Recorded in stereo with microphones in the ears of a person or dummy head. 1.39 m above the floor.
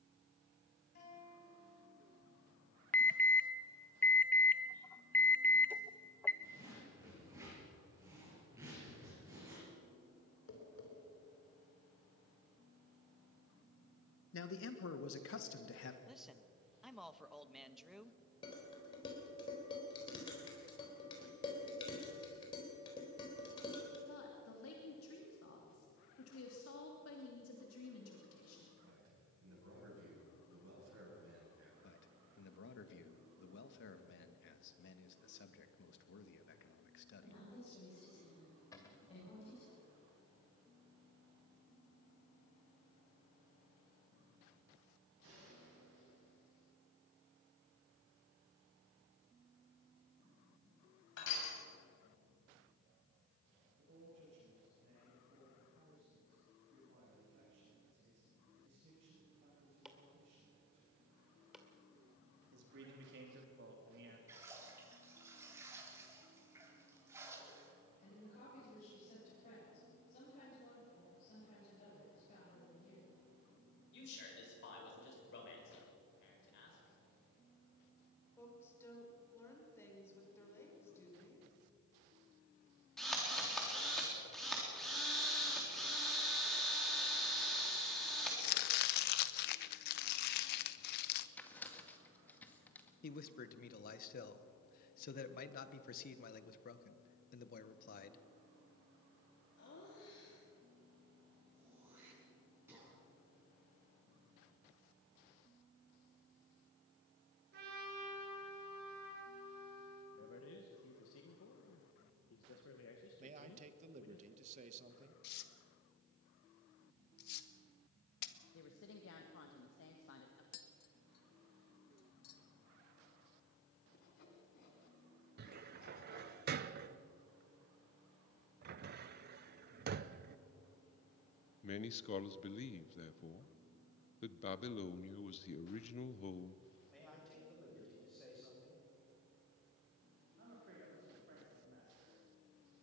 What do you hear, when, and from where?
0.9 s a guitar: 55° left (ahead or behind), 9 m
2.9 s an alarm: 10° left (ahead or behind), 0.6 m
6.4 s a zipper: 15° right (ahead or behind), 9 m
10.5 s tapping: 80° left, 4 m
14.3 s a man speaking: 70° left (ahead or behind), 1.7 m
16.1 s a man speaking: centre (ahead or behind), 1.1 m
18.4 s dishes clattering: 30° left (ahead or behind), 4 m
24.1 s a woman speaking: 80° left, 3 m
28.9 s a man speaking: 85° right, 8 m
31.8 s a man speaking: 65° left (ahead or behind), 1.9 m
37.2 s a woman speaking: 30° left (ahead or behind), 8 m
38.7 s a cupboard door: 20° left (ahead or behind), 1.9 m
45.2 s a gunshot: 70° right (ahead or behind), 7.5 m
51.2 s crushing: 70° left (ahead or behind), 7.5 m
53.8 s a man speaking: 50° right (ahead or behind), 8.5 m
59.9 s chopping: 5° right (ahead or behind), 2.5 m
62.5 s a man speaking: 60° right (ahead or behind), 3.5 m
64.3 s a splash: 15° right (ahead or behind), 3.5 m
68.0 s a woman speaking: 50° left (ahead or behind), 8 m
73.9 s a man speaking: 65° left (ahead or behind), 7 m
78.4 s a woman speaking: 15° left (ahead or behind), 5 m
83.0 s a drill: centre (ahead or behind), 3.5 m
88.4 s chopping: 60° left (ahead or behind), 0.5 m
91.4 s tearing paper: 10° left (ahead or behind), 2 m
93.0 s a man speaking: 50° left (ahead or behind), 1.3 m
99.6 s laughter: 70° left (ahead or behind), 3.5 m
101.5 s throat clearing: 15° right (ahead or behind), 9 m
107.5 s a trumpet: 60° right (ahead or behind), 7.5 m
110.1 s a man speaking: 70° left (ahead or behind), 1.8 m
113.2 s a man speaking: 40° right (ahead or behind), 1.4 m
115.2 s tearing paper: 55° left (ahead or behind), 1.2 m
118.5 s a woman speaking: 75° left (ahead or behind), 1.5 m
120.5 s tapping: 50° left (ahead or behind), 0.9 m
123.9 s sawing: 55° left (ahead or behind), 3 m
125.4 s a cupboard door: 50° right (ahead or behind), 0.5 m
131.6 s a man speaking: 35° left (ahead or behind), 0.7 m
136.9 s a man speaking: centre (ahead or behind), 7.5 m
140.4 s a man speaking: 55° right (ahead or behind), 4.5 m